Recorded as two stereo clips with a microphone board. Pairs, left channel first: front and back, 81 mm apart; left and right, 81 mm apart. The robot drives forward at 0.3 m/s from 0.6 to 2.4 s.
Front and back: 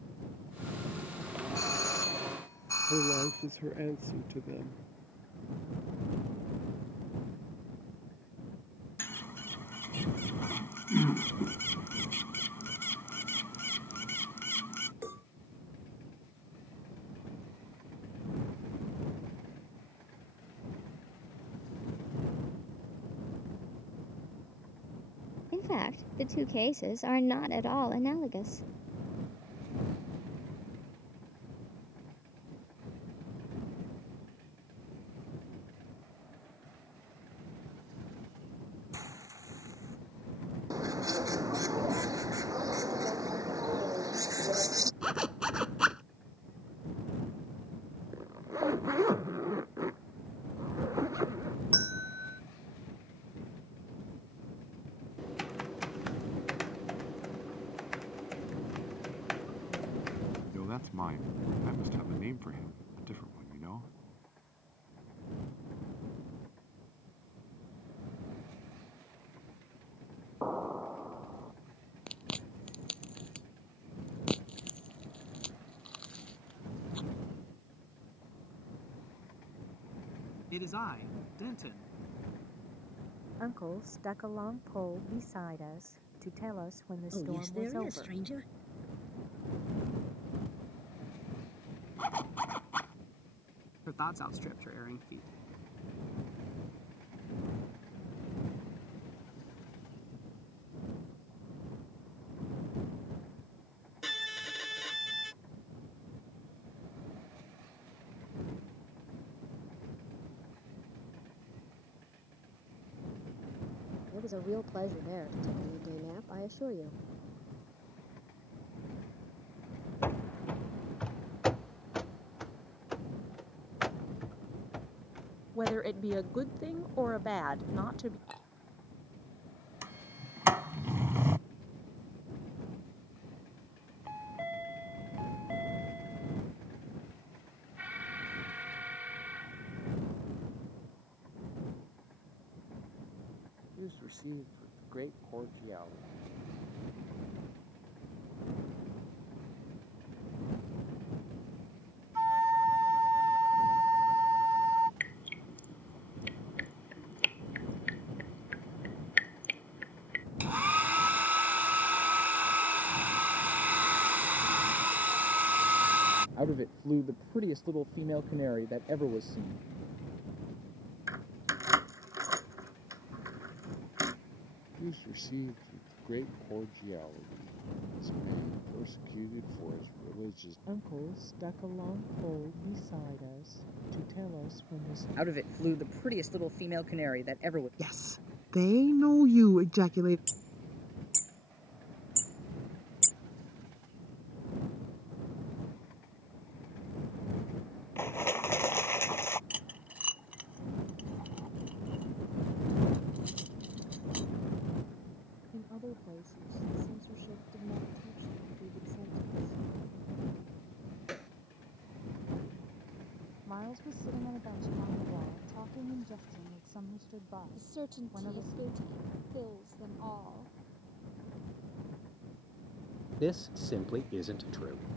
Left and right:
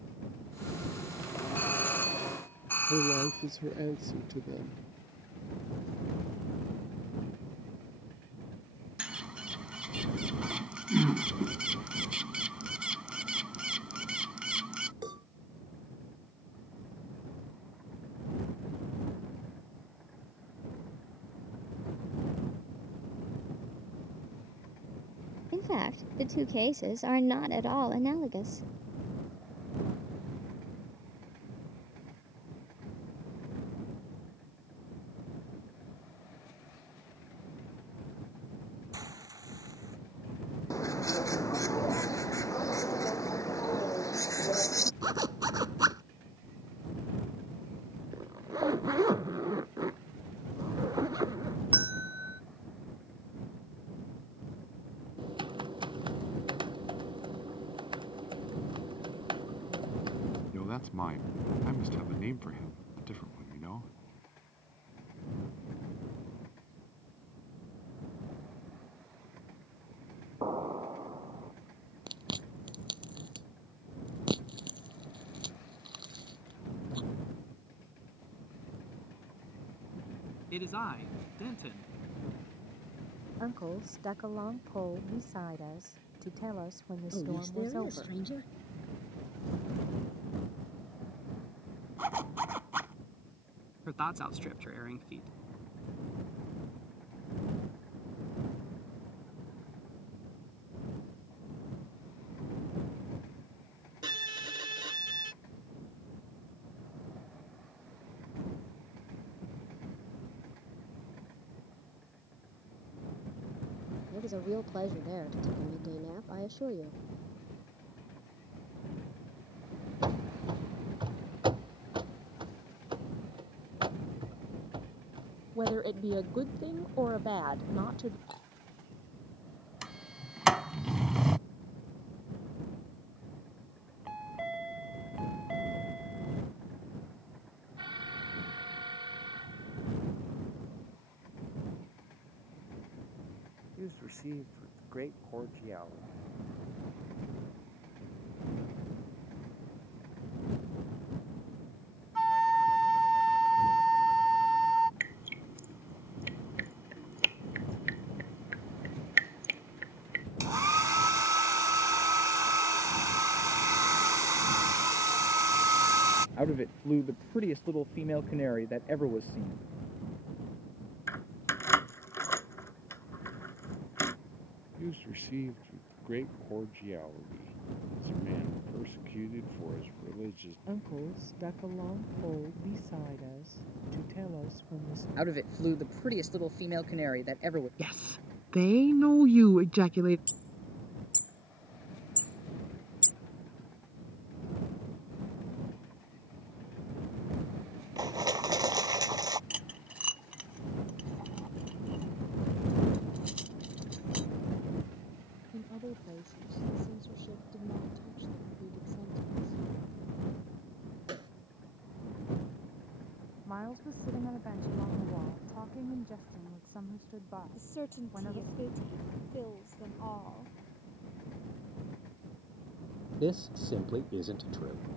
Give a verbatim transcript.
Her life is her answer to them. In fact, the two cases are not at all analogous. That's mine. I must have a name for him. A different one, you know? It is I, Denton. Uncle stuck a long pole beside us to tell us when the oh, storm yes, was over. Is, stranger. Her thoughts outstripped her erring feet. It was a real pleasure there to take a midday nap, I assure you. Whether it be a good thing or a bad, not to... He was received with great cordiality. Out of it flew the prettiest little female canary that ever was seen. He was received with great cordiality as a man persecuted for his religious... Uncle stuck a long pole beside us to tell us when this... Out of it flew the prettiest little female canary that ever was... Yes, they know you, ejaculated... Other places, the censorship did not touch the repeated sentence. Miles was sitting on a bench along the wall, talking and gesturing with some who stood by. The certainty when of it fills them all. This simply isn't true.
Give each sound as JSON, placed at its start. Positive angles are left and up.
{"t": 1.6, "sound": "a doorbell", "azimuth_deg": 30}
{"t": 2.9, "sound": "a woman speaking", "azimuth_deg": -120}
{"t": 9.0, "sound": "a bird", "azimuth_deg": -25}
{"t": 15.0, "sound": "a cowbell", "azimuth_deg": -120}
{"t": 25.5, "sound": "a woman speaking", "azimuth_deg": -50}
{"t": 38.9, "sound": "frying", "azimuth_deg": -135}
{"t": 40.7, "sound": "a bird", "azimuth_deg": 135}
{"t": 45.0, "sound": "a zipper", "azimuth_deg": -100}
{"t": 48.1, "sound": "a zipper", "azimuth_deg": -130}
{"t": 51.7, "sound": "a bell", "azimuth_deg": -145}
{"t": 55.2, "sound": "typing on a keyboard", "azimuth_deg": -95}
{"t": 60.5, "sound": "a man speaking", "azimuth_deg": 145}
{"t": 70.4, "sound": "an explosion", "azimuth_deg": -105}
{"t": 72.1, "sound": "chewing", "azimuth_deg": -75}
{"t": 80.5, "sound": "a man speaking", "azimuth_deg": 35}
{"t": 83.4, "sound": "a woman speaking", "azimuth_deg": -125}
{"t": 87.1, "sound": "a man speaking", "azimuth_deg": 100}
{"t": 92.0, "sound": "a zipper", "azimuth_deg": -50}
{"t": 93.9, "sound": "a man speaking", "azimuth_deg": -15}
{"t": 104.0, "sound": "a violin", "azimuth_deg": -95}
{"t": 114.1, "sound": "a woman speaking", "azimuth_deg": -130}
{"t": 120.0, "sound": "running footsteps", "azimuth_deg": -60}
{"t": 125.5, "sound": "a woman speaking", "azimuth_deg": -90}
{"t": 128.3, "sound": "a clink", "azimuth_deg": 75}
{"t": 129.8, "sound": "a sliding door", "azimuth_deg": -170}
{"t": 134.1, "sound": "a chime", "azimuth_deg": -155}
{"t": 137.8, "sound": "an alarm", "azimuth_deg": -110}
{"t": 143.8, "sound": "a man speaking", "azimuth_deg": -145}
{"t": 152.2, "sound": "a flute", "azimuth_deg": 175}
{"t": 155.0, "sound": "dripping", "azimuth_deg": -55}
{"t": 160.4, "sound": "a hair dryer", "azimuth_deg": -120}
{"t": 166.4, "sound": "a man speaking", "azimuth_deg": 155}
{"t": 171.1, "sound": "keys jangling", "azimuth_deg": 140}
{"t": 174.8, "sound": "a man speaking", "azimuth_deg": -30}
{"t": 180.7, "sound": "a woman speaking", "azimuth_deg": -145}
{"t": 185.2, "sound": "a man speaking", "azimuth_deg": -130}
{"t": 187.8, "sound": "a woman speaking", "azimuth_deg": -155}
{"t": 190.3, "sound": "hammering", "azimuth_deg": 95}
{"t": 198.0, "sound": "crushing", "azimuth_deg": -60}
{"t": 199.5, "sound": "cutlery clinking", "azimuth_deg": -140}
{"t": 205.5, "sound": "a woman speaking", "azimuth_deg": -130}
{"t": 211.1, "sound": "a gunshot", "azimuth_deg": -95}
{"t": 213.4, "sound": "a woman speaking", "azimuth_deg": -160}
{"t": 217.6, "sound": "a woman speaking", "azimuth_deg": 150}
{"t": 223.2, "sound": "a man speaking", "azimuth_deg": -95}